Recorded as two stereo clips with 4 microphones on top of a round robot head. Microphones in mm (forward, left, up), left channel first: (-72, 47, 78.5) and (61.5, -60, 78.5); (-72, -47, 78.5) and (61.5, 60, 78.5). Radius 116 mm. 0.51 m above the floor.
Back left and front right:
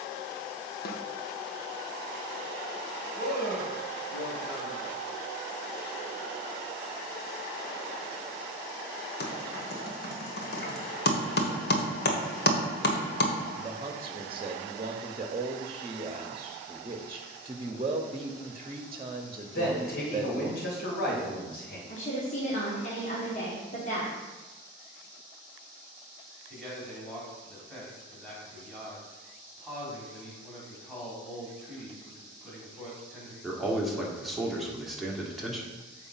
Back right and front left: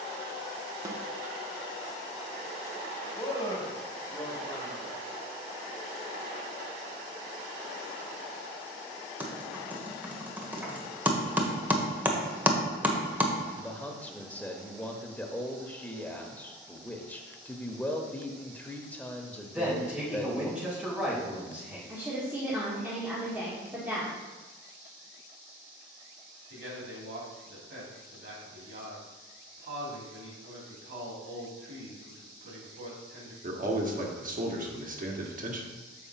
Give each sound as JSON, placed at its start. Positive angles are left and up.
{"t": 0.8, "sound": "a snare drum", "azimuth_deg": 110, "distance_m": 0.9}
{"t": 3.1, "sound": "a man speaking", "azimuth_deg": 155, "distance_m": 2.5}
{"t": 9.2, "sound": "typing on a keyboard", "azimuth_deg": 120, "distance_m": 1.4}
{"t": 13.6, "sound": "a man speaking", "azimuth_deg": -65, "distance_m": 0.9}
{"t": 19.5, "sound": "a man speaking", "azimuth_deg": 120, "distance_m": 3.0}
{"t": 21.9, "sound": "a woman speaking", "azimuth_deg": 115, "distance_m": 1.9}
{"t": 26.5, "sound": "a man speaking", "azimuth_deg": 55, "distance_m": 4.0}
{"t": 33.4, "sound": "a man speaking", "azimuth_deg": 50, "distance_m": 1.8}